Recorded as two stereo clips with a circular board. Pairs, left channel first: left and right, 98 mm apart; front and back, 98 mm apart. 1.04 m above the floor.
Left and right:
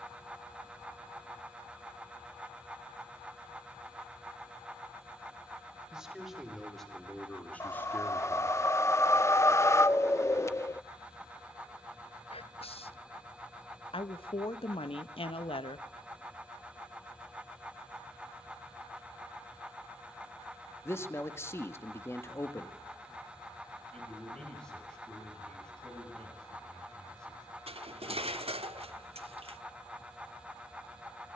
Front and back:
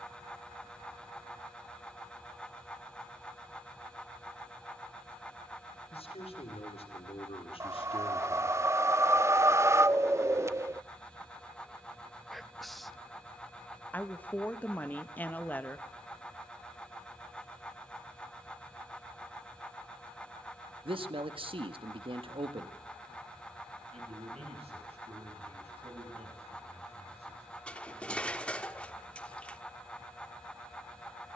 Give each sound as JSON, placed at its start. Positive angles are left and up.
{"t": 5.9, "sound": "a man speaking", "azimuth_deg": -5, "distance_m": 4.5}
{"t": 7.6, "sound": "a whoosh", "azimuth_deg": 135, "distance_m": 0.6}
{"t": 12.3, "sound": "whispering", "azimuth_deg": 90, "distance_m": 0.9}
{"t": 13.9, "sound": "a woman speaking", "azimuth_deg": 70, "distance_m": 1.1}
{"t": 20.9, "sound": "a man speaking", "azimuth_deg": 155, "distance_m": 1.6}
{"t": 23.9, "sound": "a man speaking", "azimuth_deg": 170, "distance_m": 10.0}
{"t": 27.7, "sound": "cutlery clinking", "azimuth_deg": -80, "distance_m": 1.4}